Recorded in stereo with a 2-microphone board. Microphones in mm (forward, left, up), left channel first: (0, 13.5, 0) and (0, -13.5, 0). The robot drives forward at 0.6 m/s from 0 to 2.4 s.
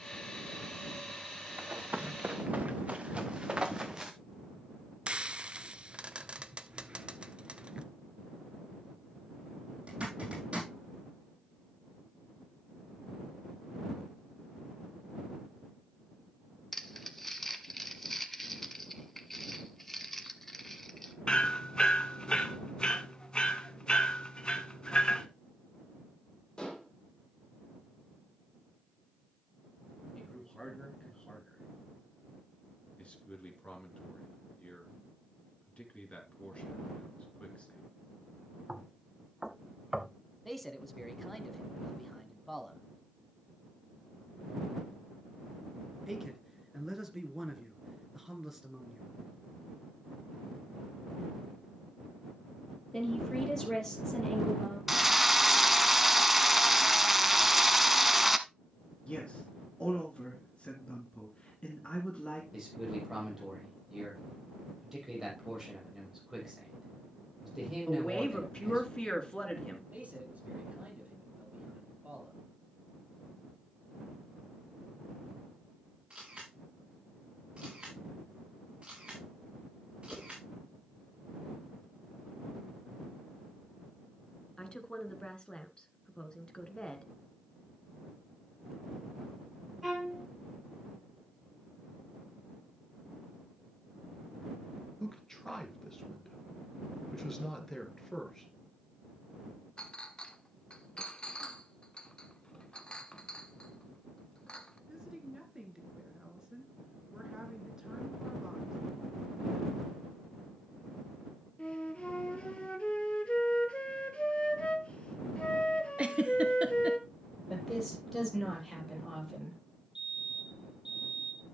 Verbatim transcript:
Harder and harder. It's Goodley Promontory here, particularly that portion that was quicksand. They said it was very kind of him to leave behind and follow. Take it, and let us be one of you, the humblest among you. Then he freed his wrists and Engelbaum. Yes, all over, said Bumpo, and I would like this Goodley Promontory here, particularly that portion of it known as quicksand. To him, a wave of pure fear flooded him. They said it was very kind of him to go behind and follow. I took one of the brass lamps, proposing to go to bed. Who contrived this window, which was not there at first? Visiting nothing, declared Allison. We're having the time of our lives. But this does not happen often.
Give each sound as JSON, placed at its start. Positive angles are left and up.
{"t": 1.6, "sound": "running footsteps", "side_deg": -85, "distance_m": 1.5}
{"t": 5.1, "sound": "frying", "side_deg": -45, "distance_m": 0.5}
{"t": 9.9, "sound": "a zipper", "side_deg": -45, "distance_m": 5.5}
{"t": 16.7, "sound": "crumpling", "side_deg": 10, "distance_m": 1.1}
{"t": 21.3, "sound": "hammering", "side_deg": 35, "distance_m": 0.9}
{"t": 26.6, "sound": "dishes clattering", "side_deg": 35, "distance_m": 3.5}
{"t": 30.1, "sound": "a man speaking", "side_deg": 25, "distance_m": 2.0}
{"t": 33.0, "sound": "a man speaking", "side_deg": 50, "distance_m": 2.5}
{"t": 38.7, "sound": "knocking", "side_deg": -15, "distance_m": 0.9}
{"t": 40.5, "sound": "a man speaking", "side_deg": 5, "distance_m": 1.1}
{"t": 46.1, "sound": "a man speaking", "side_deg": -10, "distance_m": 1.9}
{"t": 52.9, "sound": "a woman speaking", "side_deg": 20, "distance_m": 3.5}
{"t": 54.9, "sound": "a drill", "side_deg": -10, "distance_m": 0.8}
{"t": 59.1, "sound": "a man speaking", "side_deg": 45, "distance_m": 2.5}
{"t": 62.5, "sound": "a man speaking", "side_deg": -10, "distance_m": 7.0}
{"t": 67.9, "sound": "a woman speaking", "side_deg": 40, "distance_m": 2.5}
{"t": 69.9, "sound": "a man speaking", "side_deg": -65, "distance_m": 4.0}
{"t": 76.1, "sound": "a camera shutter", "side_deg": -40, "distance_m": 5.0}
{"t": 80.1, "sound": "a whoosh", "side_deg": 65, "distance_m": 4.5}
{"t": 84.6, "sound": "a woman speaking", "side_deg": 35, "distance_m": 1.7}
{"t": 89.8, "sound": "a violin", "side_deg": 0, "distance_m": 4.5}
{"t": 95.0, "sound": "a man speaking", "side_deg": 20, "distance_m": 2.5}
{"t": 99.8, "sound": "a clink", "side_deg": 35, "distance_m": 0.9}
{"t": 104.9, "sound": "a woman speaking", "side_deg": -25, "distance_m": 1.9}
{"t": 111.6, "sound": "a flute", "side_deg": 50, "distance_m": 1.4}
{"t": 116.0, "sound": "a giggle", "side_deg": -50, "distance_m": 0.9}
{"t": 117.5, "sound": "a woman speaking", "side_deg": 5, "distance_m": 5.5}
{"t": 120.0, "sound": "a fire alarm", "side_deg": -15, "distance_m": 10.0}